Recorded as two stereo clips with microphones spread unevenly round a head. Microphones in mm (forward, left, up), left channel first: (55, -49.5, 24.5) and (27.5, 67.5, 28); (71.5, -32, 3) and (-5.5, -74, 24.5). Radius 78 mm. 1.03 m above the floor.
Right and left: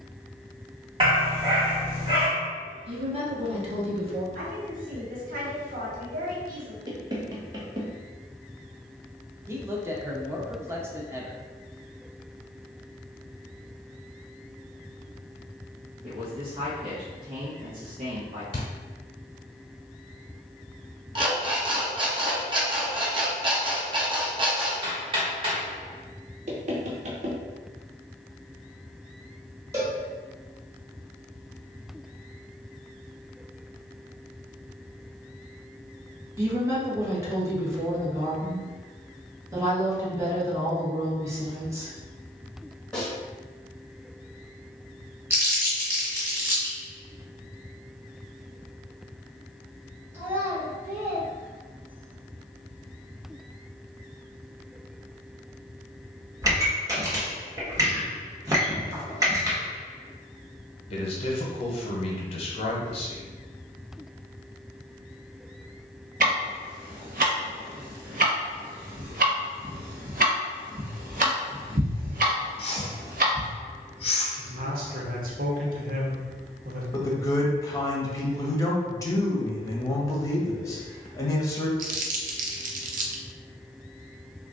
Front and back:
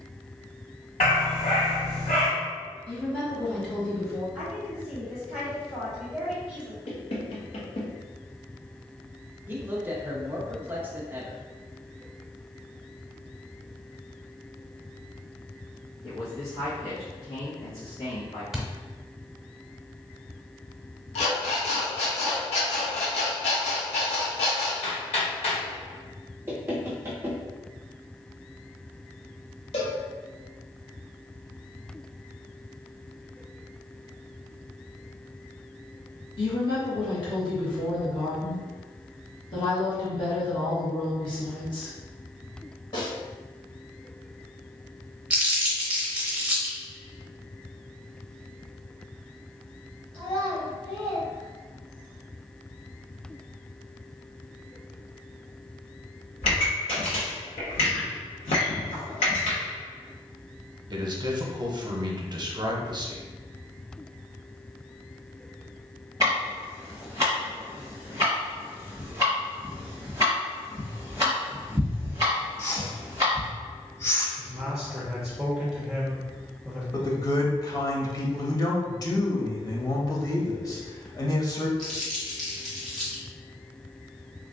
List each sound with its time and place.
1.0 s a dog barking: 60° left, 1.6 m
2.9 s a woman speaking: 90° left, 1.0 m
4.3 s a woman speaking: 115° left, 1.3 m
6.9 s knocking: 45° left, 0.9 m
9.5 s a man speaking: 140° left, 0.7 m
16.0 s a man speaking: 65° left, 0.9 m
18.5 s a thud: 90° right, 0.9 m
21.1 s an alarm clock: 55° left, 1.0 m
24.8 s hammering: 60° left, 1.8 m
26.5 s knocking: 130° left, 0.7 m
29.7 s a cowbell: 40° left, 1.2 m
36.4 s a woman speaking: 40° left, 1.5 m
42.9 s a snare drum: 5° left, 1.7 m
45.3 s crumpling: 165° left, 0.9 m
50.1 s a child speaking: 30° left, 1.2 m
56.4 s a pop: 40° left, 1.4 m
60.9 s a man speaking: 110° right, 0.8 m
66.2 s ticking: 140° left, 0.8 m
72.6 s a whoosh: 30° right, 1.0 m
74.4 s a man speaking: 120° left, 0.9 m
76.9 s a man speaking: 15° right, 1.1 m
81.8 s crumpling: 110° left, 0.6 m